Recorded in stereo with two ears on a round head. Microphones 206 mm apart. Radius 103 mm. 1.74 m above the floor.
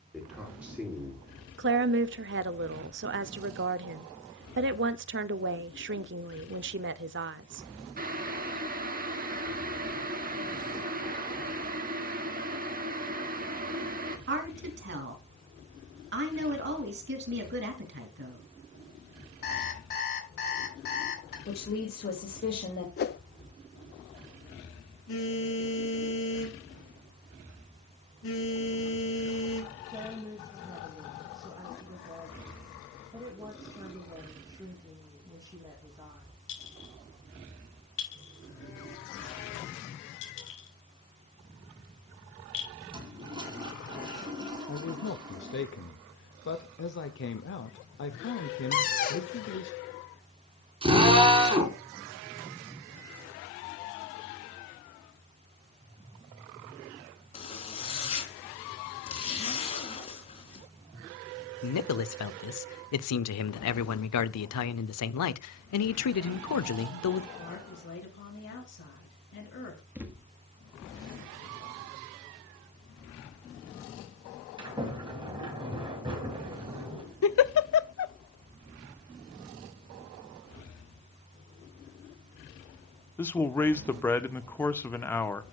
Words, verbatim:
a cock singing. Clara moved her head a little so as to regard him, but at once turned away shrinkingly when she met his eyes. Hard to tell. I know it always gives me a good appetite, though. Which leads to a suspicion that... Clara moved her head a little so as to regard him, but at once turned away shrinkingly when she met his eyes. I was not mistaken, but as I came out, I found him introduced. Nicholas felt this. It seemed to him that everyone regarded the Italian in the same light, and he treated him cordially, though with... Art was laid upon the outside, and earth. This will raise the bread in the course of an hour.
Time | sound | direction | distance
0.1 | a man speaking | centre (ahead or behind) | 4 m
1.6 | a woman speaking | 50° right (ahead or behind) | 0.8 m
8.0 | boiling | 40° right (ahead or behind) | 1.5 m
14.3 | a woman speaking | 50° right (ahead or behind) | 3 m
19.4 | an alarm clock | 45° left (ahead or behind) | 7 m
21.5 | a woman speaking | 45° left (ahead or behind) | 2.5 m
23.0 | a whoosh | 45° left (ahead or behind) | 0.5 m
25.1 | a phone buzzing | 65° left (ahead or behind) | 5.5 m
29.9 | a woman speaking | 20° right (ahead or behind) | 3 m
36.5 | a clink | 60° left (ahead or behind) | 6 m
42.9 | a toilet flushing | 20° right (ahead or behind) | 3 m
44.7 | a man speaking | 50° left (ahead or behind) | 0.9 m
48.7 | a cupboard door | 40° left (ahead or behind) | 1.1 m
50.8 | a drill | 25° right (ahead or behind) | 4.5 m
57.3 | a zipper | 25° left (ahead or behind) | 4 m
61.6 | a man speaking | 80° left | 0.8 m
67.4 | a woman speaking | 50° left (ahead or behind) | 6.5 m
70.0 | a thud | 10° right (ahead or behind) | 1.2 m
74.6 | a sliding door | 20° right (ahead or behind) | 4 m
77.2 | a giggle | 65° left (ahead or behind) | 0.6 m
83.2 | a man speaking | 10° left (ahead or behind) | 1.0 m